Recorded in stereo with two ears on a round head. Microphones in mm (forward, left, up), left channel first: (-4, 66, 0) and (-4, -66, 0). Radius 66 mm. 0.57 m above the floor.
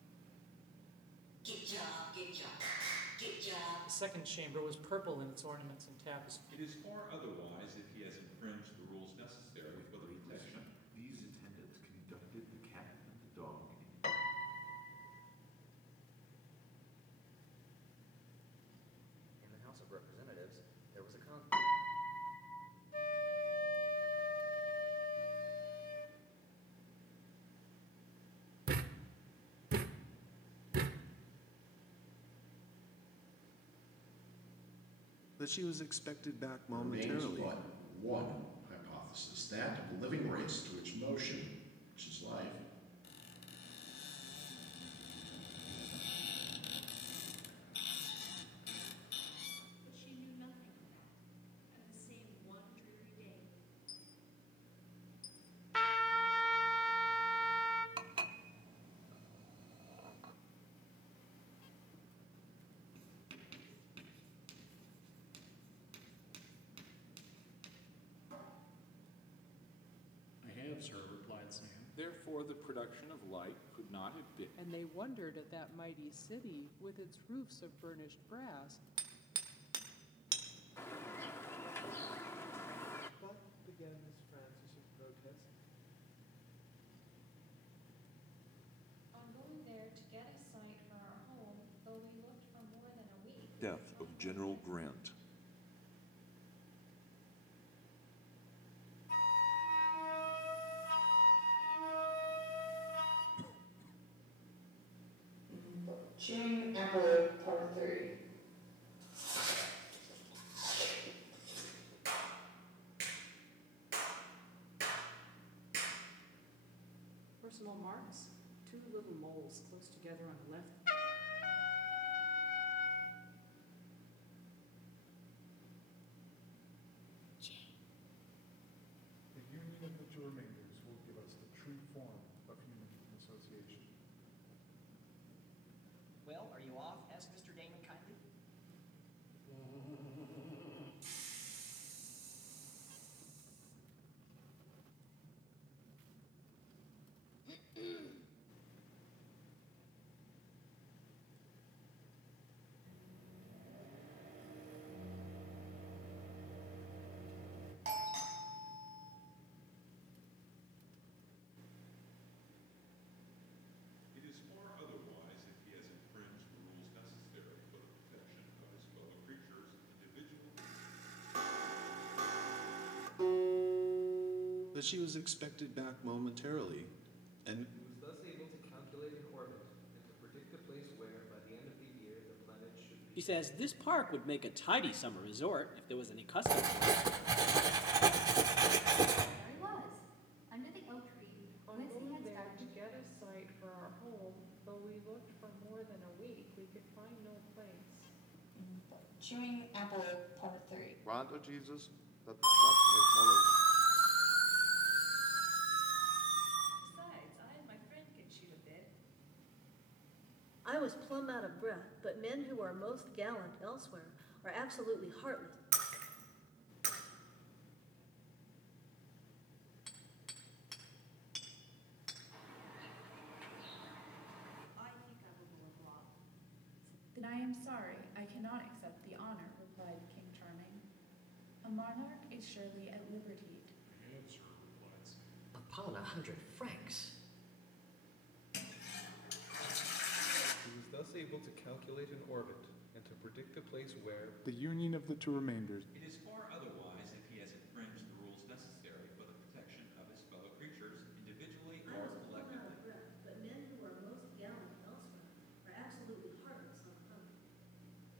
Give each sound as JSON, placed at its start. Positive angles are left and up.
{"t": 1.4, "sound": "singing", "side_deg": -40, "distance_m": 8.5}
{"t": 3.9, "sound": "a man speaking", "side_deg": -35, "distance_m": 1.8}
{"t": 6.5, "sound": "a man speaking", "side_deg": -45, "distance_m": 7.5}
{"t": 9.7, "sound": "a man speaking", "side_deg": -15, "distance_m": 6.0}
{"t": 14.0, "sound": "a piano", "side_deg": 50, "distance_m": 1.1}
{"t": 19.4, "sound": "a man speaking", "side_deg": -25, "distance_m": 3.0}
{"t": 21.5, "sound": "a piano", "side_deg": 10, "distance_m": 1.1}
{"t": 22.9, "sound": "a flute", "side_deg": 60, "distance_m": 1.2}
{"t": 28.7, "sound": "a thud", "side_deg": -65, "distance_m": 0.8}
{"t": 35.4, "sound": "a man speaking", "side_deg": 20, "distance_m": 0.7}
{"t": 36.7, "sound": "a man speaking", "side_deg": -85, "distance_m": 8.0}
{"t": 43.0, "sound": "a squeak", "side_deg": 70, "distance_m": 1.4}
{"t": 49.9, "sound": "a woman speaking", "side_deg": 55, "distance_m": 5.0}
{"t": 53.9, "sound": "a dropped coin", "side_deg": 70, "distance_m": 1.5}
{"t": 55.7, "sound": "a trumpet", "side_deg": 0, "distance_m": 1.2}
{"t": 58.0, "sound": "dishes clattering", "side_deg": -30, "distance_m": 0.7}
{"t": 63.0, "sound": "writing", "side_deg": -40, "distance_m": 2.5}
{"t": 68.3, "sound": "a cupboard door", "side_deg": -70, "distance_m": 6.5}
{"t": 70.4, "sound": "a man speaking", "side_deg": 60, "distance_m": 4.0}
{"t": 72.0, "sound": "a man speaking", "side_deg": 35, "distance_m": 1.2}
{"t": 74.6, "sound": "a woman speaking", "side_deg": 25, "distance_m": 0.6}
{"t": 79.0, "sound": "hammering", "side_deg": -30, "distance_m": 1.7}
{"t": 80.8, "sound": "a bird", "side_deg": 15, "distance_m": 0.7}
{"t": 83.2, "sound": "a man speaking", "side_deg": 40, "distance_m": 1.5}
{"t": 89.1, "sound": "a woman speaking", "side_deg": -40, "distance_m": 4.0}
{"t": 93.6, "sound": "a man speaking", "side_deg": 15, "distance_m": 0.7}
{"t": 99.1, "sound": "a flute", "side_deg": 60, "distance_m": 4.0}
{"t": 103.4, "sound": "a cough", "side_deg": 15, "distance_m": 0.6}
{"t": 105.5, "sound": "chewing", "side_deg": -30, "distance_m": 10.0}
{"t": 112.0, "sound": "a clap", "side_deg": -80, "distance_m": 7.5}
{"t": 117.4, "sound": "a woman speaking", "side_deg": -55, "distance_m": 2.0}
{"t": 120.9, "sound": "a trumpet", "side_deg": 60, "distance_m": 0.9}
{"t": 127.4, "sound": "whispering", "side_deg": 45, "distance_m": 0.7}
{"t": 129.3, "sound": "a man speaking", "side_deg": 20, "distance_m": 2.5}
{"t": 136.2, "sound": "a man speaking", "side_deg": -5, "distance_m": 4.0}
{"t": 139.5, "sound": "laughter", "side_deg": 20, "distance_m": 2.5}
{"t": 141.0, "sound": "a hiss", "side_deg": -45, "distance_m": 2.0}
{"t": 147.4, "sound": "throat clearing", "side_deg": 30, "distance_m": 1.3}
{"t": 152.9, "sound": "a microwave", "side_deg": -60, "distance_m": 2.0}
{"t": 157.8, "sound": "a doorbell", "side_deg": -50, "distance_m": 5.0}
{"t": 164.2, "sound": "a man speaking", "side_deg": -50, "distance_m": 7.5}
{"t": 170.6, "sound": "a chime", "side_deg": -50, "distance_m": 1.2}
{"t": 173.2, "sound": "a guitar", "side_deg": -25, "distance_m": 4.0}
{"t": 174.7, "sound": "a man speaking", "side_deg": -40, "distance_m": 1.0}
{"t": 177.7, "sound": "a man speaking", "side_deg": 10, "distance_m": 6.0}
{"t": 183.2, "sound": "a man speaking", "side_deg": 35, "distance_m": 0.8}
{"t": 186.4, "sound": "writing", "side_deg": -25, "distance_m": 1.2}
{"t": 189.4, "sound": "a woman speaking", "side_deg": -20, "distance_m": 4.5}
{"t": 191.7, "sound": "a woman speaking", "side_deg": -15, "distance_m": 1.8}
{"t": 198.6, "sound": "chewing", "side_deg": 40, "distance_m": 0.8}
{"t": 201.1, "sound": "a man speaking", "side_deg": 10, "distance_m": 1.1}
{"t": 202.4, "sound": "a siren", "side_deg": -15, "distance_m": 7.0}
{"t": 206.8, "sound": "a woman speaking", "side_deg": -70, "distance_m": 4.0}
{"t": 210.7, "sound": "a woman speaking", "side_deg": -5, "distance_m": 1.7}
{"t": 215.7, "sound": "breaking glass", "side_deg": -50, "distance_m": 3.5}
{"t": 219.9, "sound": "hammering", "side_deg": 0, "distance_m": 4.5}
{"t": 222.3, "sound": "a bird", "side_deg": -10, "distance_m": 3.5}
{"t": 224.8, "sound": "a woman speaking", "side_deg": -65, "distance_m": 4.0}
{"t": 227.2, "sound": "a woman speaking", "side_deg": -75, "distance_m": 2.5}
{"t": 233.8, "sound": "a man speaking", "side_deg": -80, "distance_m": 5.0}
{"t": 235.5, "sound": "a man speaking", "side_deg": -5, "distance_m": 2.5}
{"t": 238.5, "sound": "a toilet flushing", "side_deg": 75, "distance_m": 1.7}
{"t": 240.6, "sound": "a man speaking", "side_deg": 65, "distance_m": 2.5}
{"t": 244.4, "sound": "a man speaking", "side_deg": 30, "distance_m": 0.6}
{"t": 245.9, "sound": "a man speaking", "side_deg": -55, "distance_m": 5.5}
{"t": 251.8, "sound": "a woman speaking", "side_deg": -65, "distance_m": 8.5}